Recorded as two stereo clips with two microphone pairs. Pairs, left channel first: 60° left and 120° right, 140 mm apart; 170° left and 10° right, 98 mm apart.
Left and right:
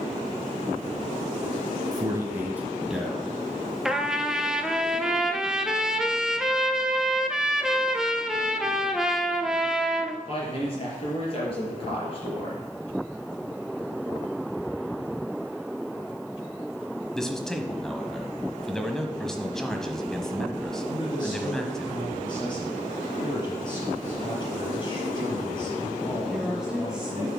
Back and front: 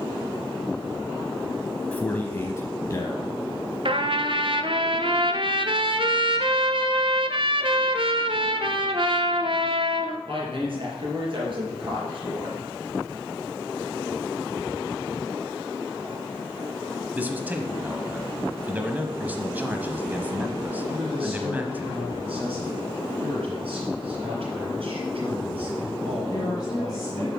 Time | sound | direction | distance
1.9 | a man speaking | 125° right | 1.0 m
3.9 | a trumpet | 30° right | 0.6 m
10.3 | a man speaking | 15° left | 4 m
17.1 | a man speaking | 15° right | 1.1 m
20.9 | a man speaking | 5° left | 4.5 m
26.3 | a woman speaking | 155° left | 1.7 m